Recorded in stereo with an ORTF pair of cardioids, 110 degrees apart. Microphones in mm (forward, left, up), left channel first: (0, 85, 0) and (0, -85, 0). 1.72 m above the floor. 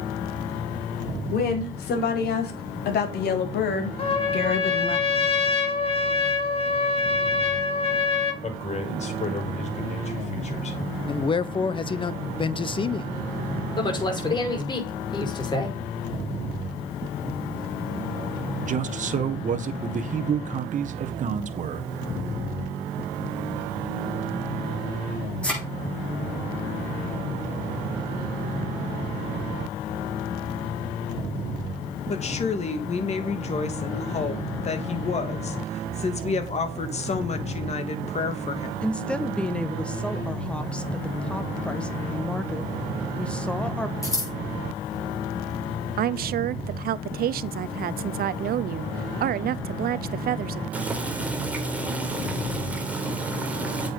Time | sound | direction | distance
1.3 | a woman speaking | 60° left | 5 m
4.0 | a trumpet | 35° left | 3 m
8.4 | a man speaking | 40° left | 6.5 m
11.1 | a man speaking | 30° left | 1.0 m
13.8 | a woman speaking | 25° left | 5 m
18.6 | a man speaking | 45° right | 1.5 m
25.4 | a thud | 5° left | 6 m
32.1 | a woman speaking | 35° left | 2.5 m
38.8 | a woman speaking | 5° left | 1.6 m
44.0 | scissors | 20° left | 6.5 m
46.0 | a woman speaking | 55° right | 0.7 m
50.7 | boiling | 10° right | 3 m